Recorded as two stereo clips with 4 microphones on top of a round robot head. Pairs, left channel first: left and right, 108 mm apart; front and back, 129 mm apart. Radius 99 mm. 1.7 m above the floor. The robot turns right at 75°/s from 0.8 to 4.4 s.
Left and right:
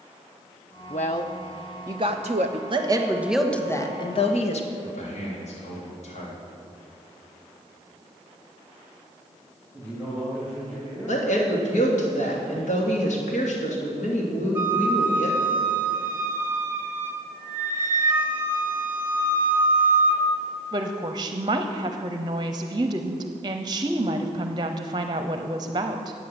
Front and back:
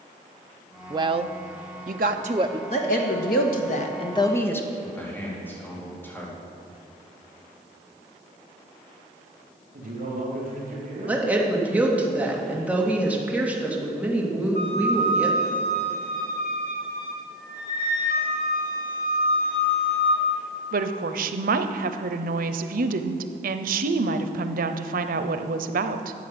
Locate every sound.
0.9 s a woman speaking: 125° left, 0.6 m; by 2.6 s 105° right, 0.6 m
2.7 s a woman speaking: 55° right, 1.5 m; by 4.7 s 75° left, 1.5 m
4.8 s a man speaking: 75° left, 4.5 m
9.7 s a man speaking: 165° left, 3 m
11.1 s a woman speaking: 105° left, 2.5 m
14.6 s a flute: 20° right, 1.9 m
20.7 s a woman speaking: 155° right, 0.8 m